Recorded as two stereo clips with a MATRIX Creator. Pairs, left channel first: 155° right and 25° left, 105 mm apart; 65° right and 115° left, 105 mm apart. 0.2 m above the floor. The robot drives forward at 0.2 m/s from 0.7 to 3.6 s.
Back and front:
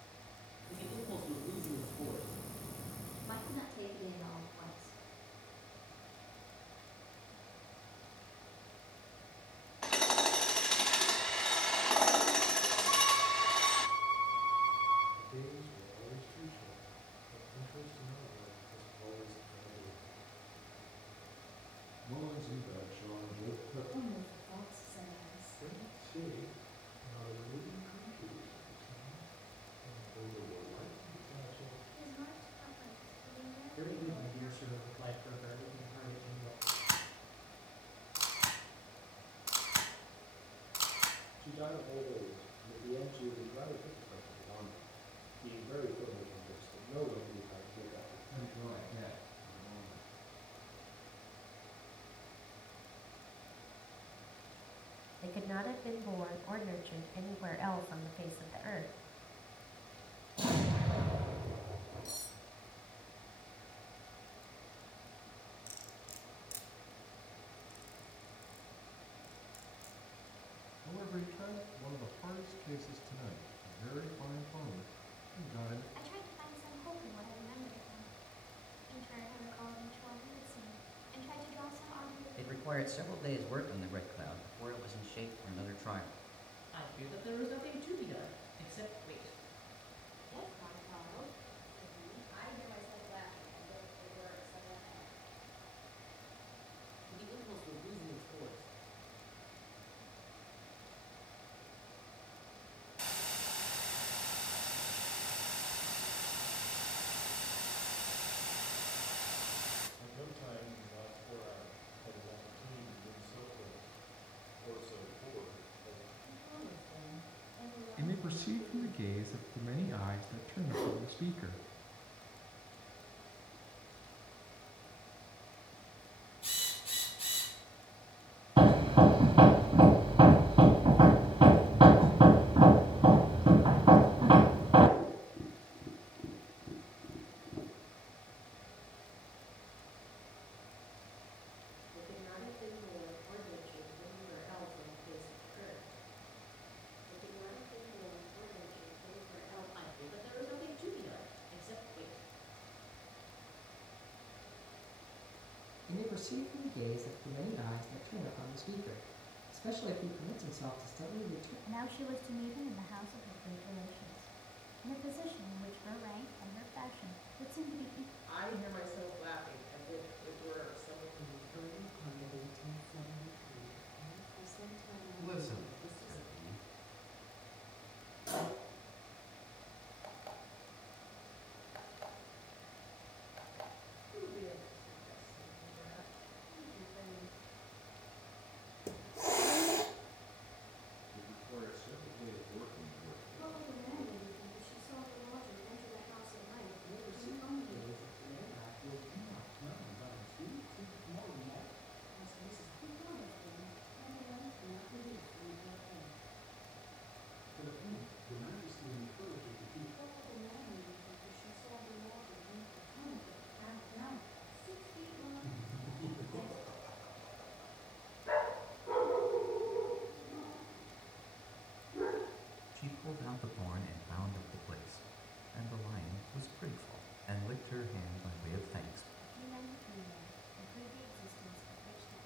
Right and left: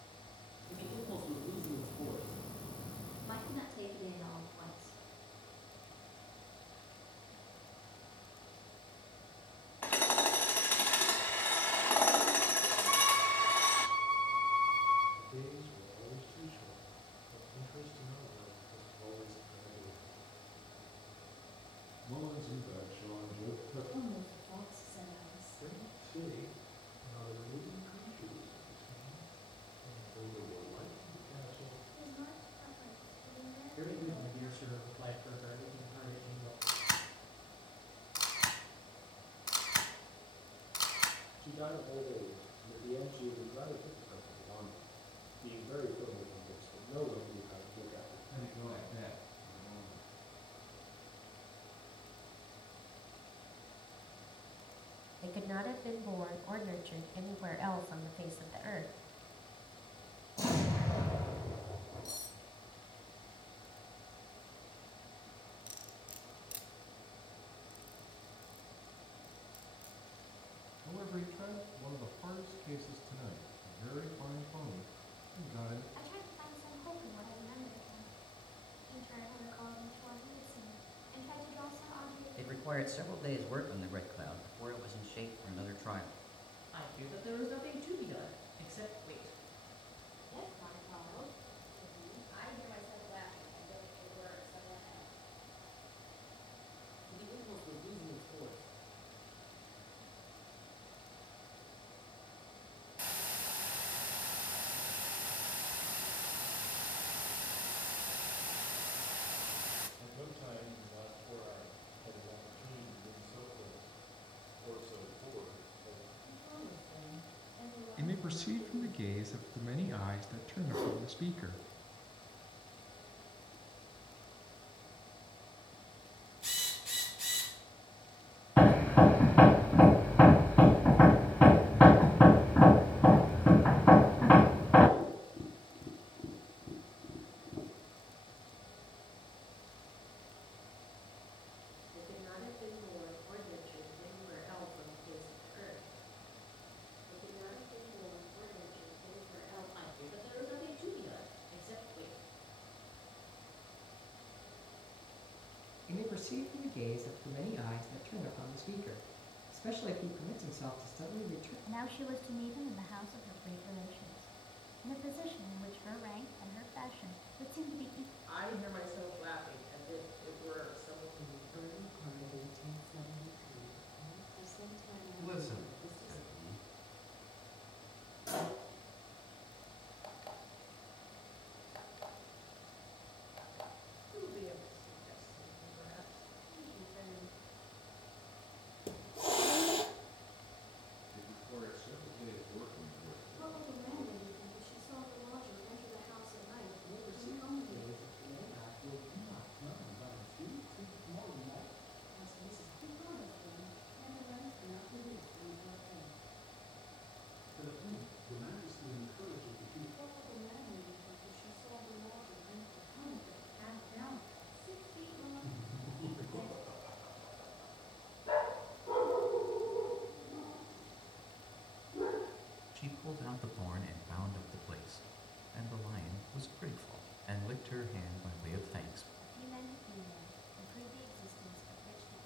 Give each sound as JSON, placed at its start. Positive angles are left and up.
{"t": 0.7, "sound": "a man speaking", "azimuth_deg": -75, "distance_m": 4.0}
{"t": 3.2, "sound": "a woman speaking", "azimuth_deg": -105, "distance_m": 3.0}
{"t": 9.8, "sound": "hammering", "azimuth_deg": -85, "distance_m": 0.6}
{"t": 12.9, "sound": "a violin", "azimuth_deg": -160, "distance_m": 2.0}
{"t": 15.2, "sound": "a man speaking", "azimuth_deg": -150, "distance_m": 2.5}
{"t": 22.0, "sound": "a man speaking", "azimuth_deg": -35, "distance_m": 6.0}
{"t": 23.9, "sound": "a woman speaking", "azimuth_deg": -105, "distance_m": 3.5}
{"t": 25.5, "sound": "a man speaking", "azimuth_deg": -75, "distance_m": 3.5}
{"t": 32.0, "sound": "a woman speaking", "azimuth_deg": -60, "distance_m": 1.9}
{"t": 33.7, "sound": "a man speaking", "azimuth_deg": -105, "distance_m": 3.0}
{"t": 36.6, "sound": "a camera shutter", "azimuth_deg": -30, "distance_m": 1.0}
{"t": 41.4, "sound": "a man speaking", "azimuth_deg": -30, "distance_m": 5.0}
{"t": 48.3, "sound": "a man speaking", "azimuth_deg": -35, "distance_m": 2.5}
{"t": 55.2, "sound": "a woman speaking", "azimuth_deg": 155, "distance_m": 1.0}
{"t": 60.4, "sound": "an explosion", "azimuth_deg": -15, "distance_m": 2.5}
{"t": 62.0, "sound": "cutlery clinking", "azimuth_deg": -110, "distance_m": 1.4}
{"t": 65.7, "sound": "cutlery clinking", "azimuth_deg": 170, "distance_m": 0.8}
{"t": 70.8, "sound": "a man speaking", "azimuth_deg": 170, "distance_m": 1.5}
{"t": 76.0, "sound": "a woman speaking", "azimuth_deg": -75, "distance_m": 1.9}
{"t": 82.4, "sound": "a man speaking", "azimuth_deg": -110, "distance_m": 1.1}
{"t": 86.7, "sound": "a woman speaking", "azimuth_deg": 170, "distance_m": 3.0}
{"t": 90.3, "sound": "a woman speaking", "azimuth_deg": -70, "distance_m": 4.5}
{"t": 92.3, "sound": "a woman speaking", "azimuth_deg": -45, "distance_m": 4.0}
{"t": 97.1, "sound": "a man speaking", "azimuth_deg": -75, "distance_m": 2.5}
{"t": 103.0, "sound": "a hiss", "azimuth_deg": 140, "distance_m": 0.7}
{"t": 110.0, "sound": "a man speaking", "azimuth_deg": -170, "distance_m": 4.5}
{"t": 116.2, "sound": "a woman speaking", "azimuth_deg": -80, "distance_m": 4.5}
{"t": 118.0, "sound": "a man speaking", "azimuth_deg": 30, "distance_m": 1.1}
{"t": 120.7, "sound": "a whoosh", "azimuth_deg": 160, "distance_m": 1.4}
{"t": 126.4, "sound": "a drill", "azimuth_deg": -165, "distance_m": 3.0}
{"t": 128.6, "sound": "hammering", "azimuth_deg": 5, "distance_m": 0.5}
{"t": 135.0, "sound": "tapping", "azimuth_deg": -100, "distance_m": 1.0}
{"t": 141.9, "sound": "a woman speaking", "azimuth_deg": -140, "distance_m": 2.5}
{"t": 147.1, "sound": "a woman speaking", "azimuth_deg": 165, "distance_m": 4.0}
{"t": 149.8, "sound": "a woman speaking", "azimuth_deg": -75, "distance_m": 3.0}
{"t": 155.9, "sound": "a man speaking", "azimuth_deg": -20, "distance_m": 2.5}
{"t": 161.7, "sound": "a woman speaking", "azimuth_deg": -15, "distance_m": 1.1}
{"t": 168.3, "sound": "a woman speaking", "azimuth_deg": -170, "distance_m": 3.0}
{"t": 171.2, "sound": "a woman speaking", "azimuth_deg": -105, "distance_m": 1.7}
{"t": 175.2, "sound": "a man speaking", "azimuth_deg": -115, "distance_m": 1.5}
{"t": 178.3, "sound": "a door slam", "azimuth_deg": -115, "distance_m": 3.5}
{"t": 180.0, "sound": "an alarm clock", "azimuth_deg": -35, "distance_m": 1.3}
{"t": 184.1, "sound": "a woman speaking", "azimuth_deg": -140, "distance_m": 1.0}
{"t": 188.9, "sound": "a hiss", "azimuth_deg": -95, "distance_m": 0.7}
{"t": 191.1, "sound": "a man speaking", "azimuth_deg": -40, "distance_m": 5.0}
{"t": 193.4, "sound": "a woman speaking", "azimuth_deg": -150, "distance_m": 2.5}
{"t": 196.8, "sound": "a man speaking", "azimuth_deg": -110, "distance_m": 2.5}
{"t": 198.8, "sound": "a man speaking", "azimuth_deg": -135, "distance_m": 3.5}
{"t": 202.8, "sound": "a woman speaking", "azimuth_deg": -120, "distance_m": 3.5}
{"t": 207.6, "sound": "a man speaking", "azimuth_deg": -130, "distance_m": 3.0}
{"t": 210.0, "sound": "a woman speaking", "azimuth_deg": -155, "distance_m": 4.0}
{"t": 212.7, "sound": "a woman speaking", "azimuth_deg": -130, "distance_m": 3.5}
{"t": 215.4, "sound": "laughter", "azimuth_deg": -75, "distance_m": 3.5}
{"t": 218.3, "sound": "a dog barking", "azimuth_deg": -90, "distance_m": 1.2}
{"t": 222.8, "sound": "a man speaking", "azimuth_deg": -160, "distance_m": 1.0}
{"t": 229.2, "sound": "a woman speaking", "azimuth_deg": -15, "distance_m": 1.0}